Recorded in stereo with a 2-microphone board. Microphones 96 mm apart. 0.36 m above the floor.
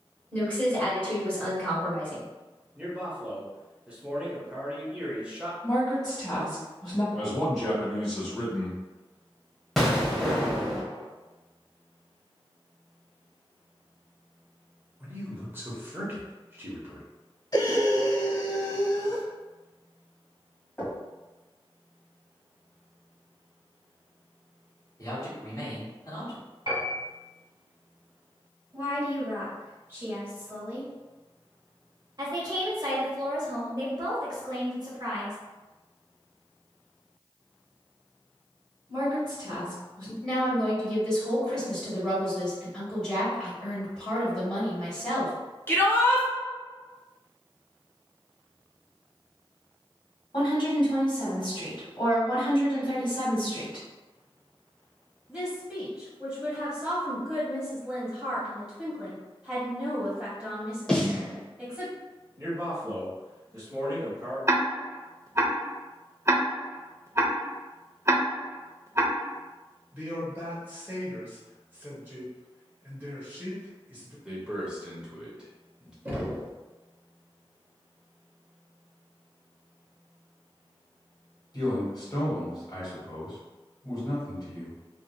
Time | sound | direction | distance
0.3 | a woman speaking | 15° left (ahead or behind) | 1.5 m
2.8 | a man speaking | 15° right (ahead or behind) | 0.9 m
5.6 | a woman speaking | 40° left (ahead or behind) | 1.8 m
7.1 | a man speaking | centre (ahead or behind) | 1.2 m
9.8 | an explosion | 5° left (ahead or behind) | 0.9 m
15.0 | a man speaking | 20° right (ahead or behind) | 0.9 m
17.5 | breathing | 45° left (ahead or behind) | 0.6 m
20.8 | knocking | 25° left (ahead or behind) | 1.7 m
25.0 | a man speaking | 35° left (ahead or behind) | 1.7 m
26.7 | a piano | 55° right (ahead or behind) | 1.5 m
28.7 | a woman speaking | 20° right (ahead or behind) | 1.8 m
32.2 | a woman speaking | 45° right (ahead or behind) | 1.1 m
38.9 | a woman speaking | 40° right (ahead or behind) | 1.8 m
40.2 | a woman speaking | 10° left (ahead or behind) | 1.8 m
45.7 | a shout | 25° left (ahead or behind) | 0.9 m
50.3 | a woman speaking | 55° left (ahead or behind) | 1.7 m
55.3 | a woman speaking | 10° right (ahead or behind) | 1.7 m
60.9 | a snare drum | 10° left (ahead or behind) | 0.8 m
62.4 | a man speaking | 25° right (ahead or behind) | 1.8 m
64.5 | ticking | 30° right (ahead or behind) | 0.5 m
69.9 | a man speaking | 20° right (ahead or behind) | 1.4 m
74.2 | a man speaking | 10° right (ahead or behind) | 0.8 m
76.0 | knocking | 20° right (ahead or behind) | 0.9 m
81.5 | a man speaking | 45° left (ahead or behind) | 1.8 m